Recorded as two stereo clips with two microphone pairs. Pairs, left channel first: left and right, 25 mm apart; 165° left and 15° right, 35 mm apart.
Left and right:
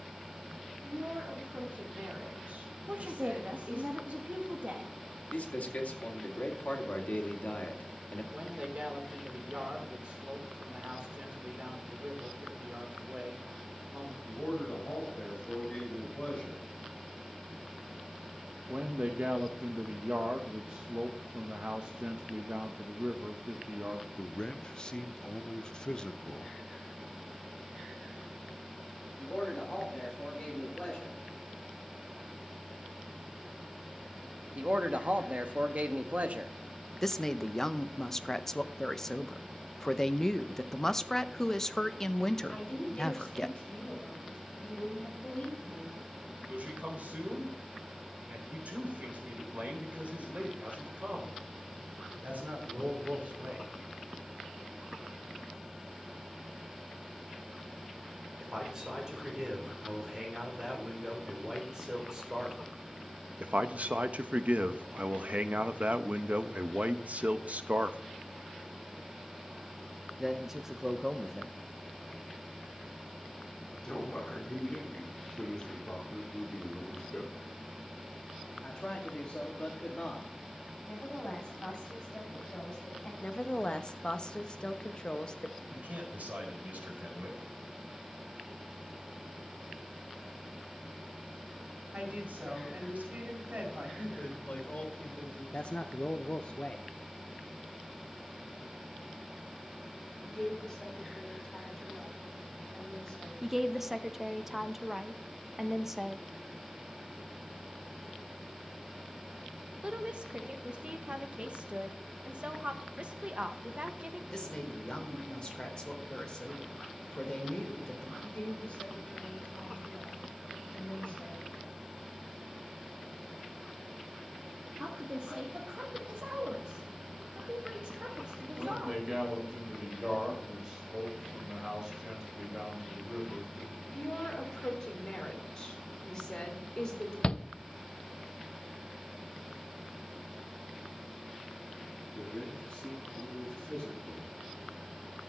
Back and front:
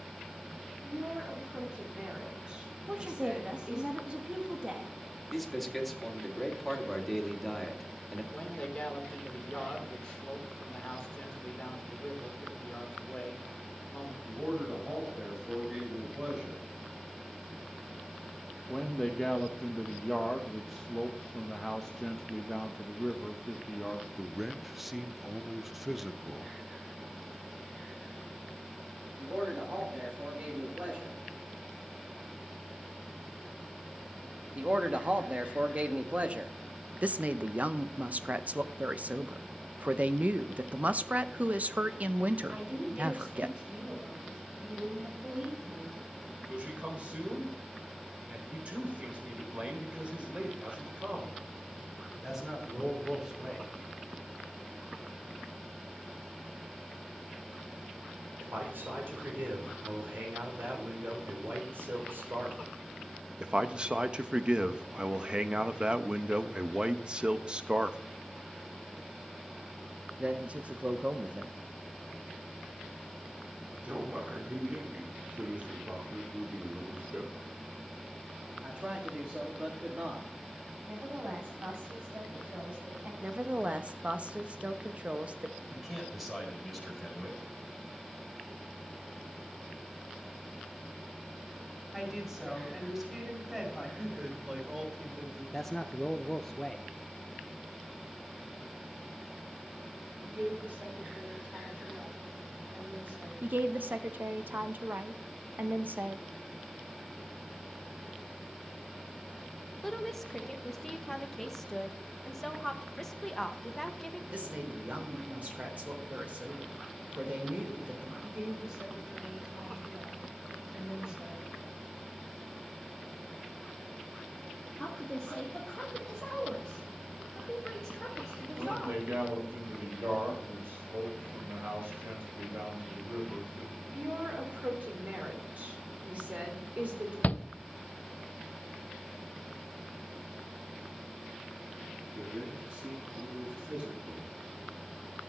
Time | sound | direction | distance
0.8 | a woman speaking | 75° right | 2.5 m
2.9 | a woman speaking | 70° right | 1.4 m
5.3 | a man speaking | 80° left | 2 m
8.3 | a man speaking | 130° right | 3 m
14.2 | a man speaking | 50° left | 5.5 m
18.7 | a man speaking | 110° right | 0.9 m
24.2 | a man speaking | 70° left | 0.7 m
29.2 | a man speaking | 35° left | 8.5 m
34.5 | a man speaking | 65° right | 1.2 m
37.0 | a woman speaking | 20° left | 0.6 m
42.5 | a woman speaking | 40° left | 6 m
46.5 | a man speaking | 65° right | 4 m
52.2 | a man speaking | 90° right | 4 m
58.4 | a man speaking | 25° right | 4 m
63.4 | a man speaking | 75° right | 0.8 m
70.2 | a man speaking | 25° right | 0.7 m
73.7 | a man speaking | 35° left | 2.5 m
78.6 | a man speaking | 40° left | 1.5 m
80.9 | a woman speaking | 25° left | 7.5 m
83.2 | a woman speaking | 40° left | 1.0 m
85.7 | a man speaking | 100° right | 4.5 m
91.9 | a woman speaking | 95° right | 5.5 m
94.0 | a man speaking | 55° left | 3 m
95.5 | a man speaking | 95° left | 0.6 m
100.2 | a woman speaking | 20° left | 5 m
103.4 | a woman speaking | 15° right | 0.8 m
109.8 | a woman speaking | 115° right | 1.2 m
114.3 | a woman speaking | 30° left | 3.5 m
118.2 | a woman speaking | 55° left | 6 m
124.8 | a woman speaking | 120° right | 1.9 m
128.6 | a man speaking | 20° right | 5 m
133.9 | a woman speaking | 30° left | 3.5 m
137.2 | a shout | 135° left | 0.6 m
142.1 | a man speaking | 30° left | 8 m